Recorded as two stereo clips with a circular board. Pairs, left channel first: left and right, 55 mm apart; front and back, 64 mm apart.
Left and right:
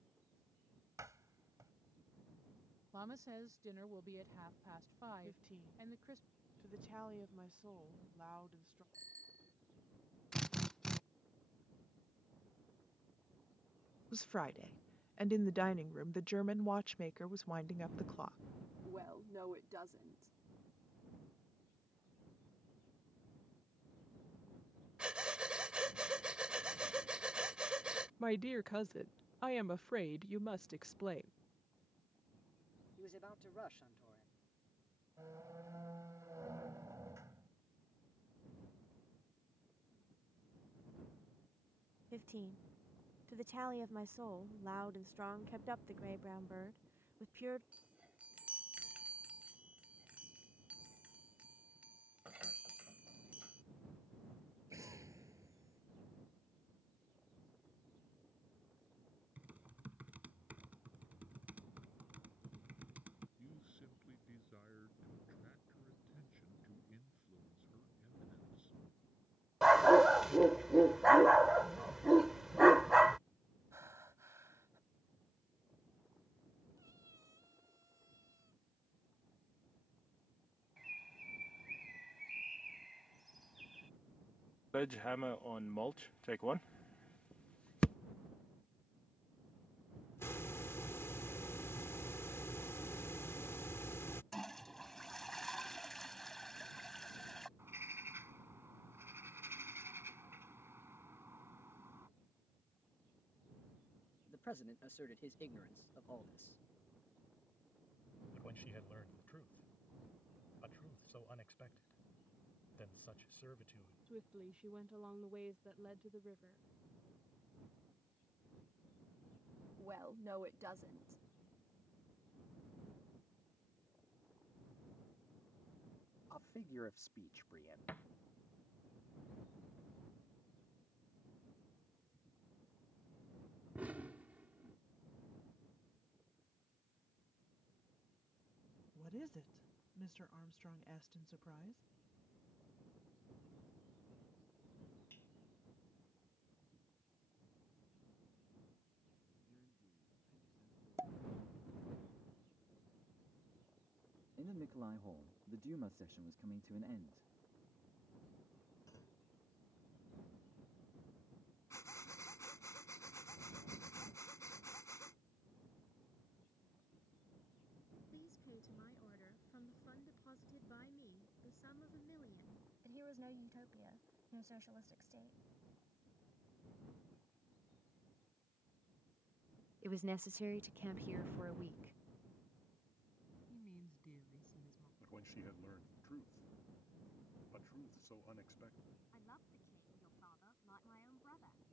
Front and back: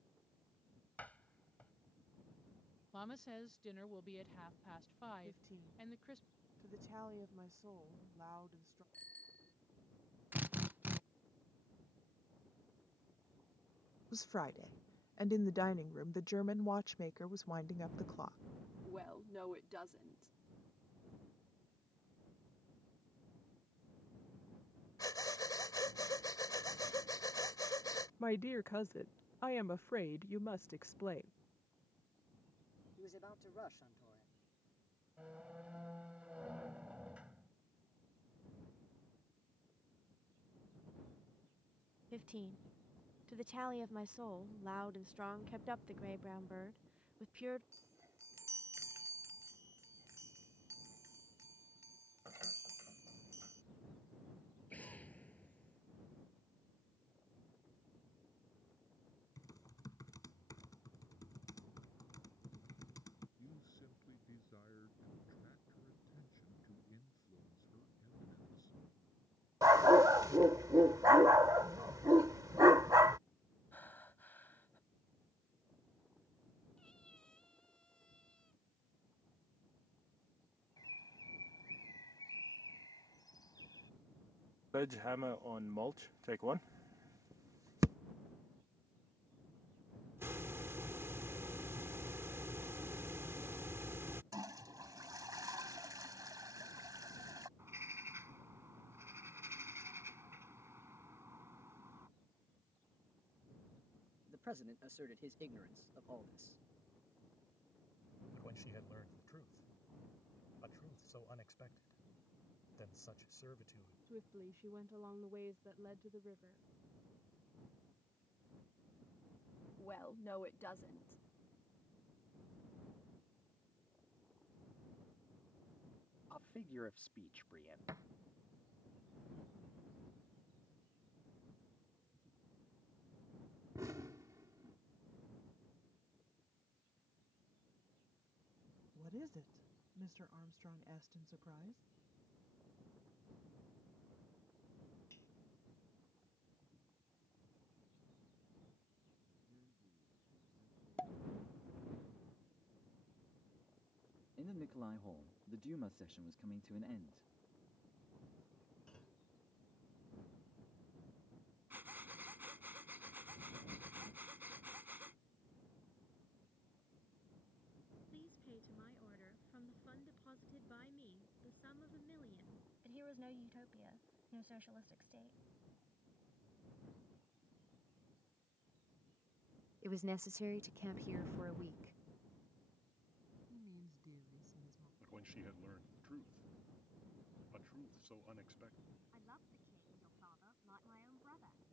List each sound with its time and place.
1.0 s a door slam: 65° right
2.9 s a woman speaking: 85° right
5.2 s a woman speaking: 155° right
8.9 s a bicycle bell: 65° right
10.3 s a drill: 160° left
14.1 s a woman speaking: 20° left
18.9 s a woman speaking: 100° right
25.0 s breathing: 15° right
28.2 s a woman speaking: 10° left
33.0 s a man speaking: 20° left
35.2 s a squeak: 110° right
42.1 s a woman speaking: 115° right
47.7 s a chime: 150° right
54.7 s an explosion: 65° right
59.4 s typing on a keyboard: 25° right
63.4 s a man speaking: 15° right
69.6 s a dog barking: 170° right
73.7 s breathing: 60° right
76.8 s a cat meowing: 75° right
80.8 s a bird: straight ahead
84.7 s hammering: 160° left
90.2 s a hiss: 130° left
94.3 s a toilet flushing: 175° left
97.6 s a bird: 130° right
104.3 s a man speaking: 135° left
108.3 s a man speaking: 30° left
114.1 s a woman speaking: 155° right
119.8 s a woman speaking: 55° right
126.3 s a man speaking: 65° left
127.9 s a thud: 150° left
133.8 s an explosion: 150° right
138.9 s a woman speaking: 175° left
145.1 s dishes clattering: 45° left
149.2 s a man speaking: straight behind
151.0 s a pop: 65° right
154.4 s a man speaking: 105° right
158.9 s a clunk: 75° left
161.7 s breathing: 120° left
168.1 s a woman speaking: 65° left
172.8 s a woman speaking: 115° right
179.8 s a woman speaking: 135° right
183.5 s a woman speaking: 165° left
185.0 s a man speaking: 110° left
189.1 s a man speaking: 130° left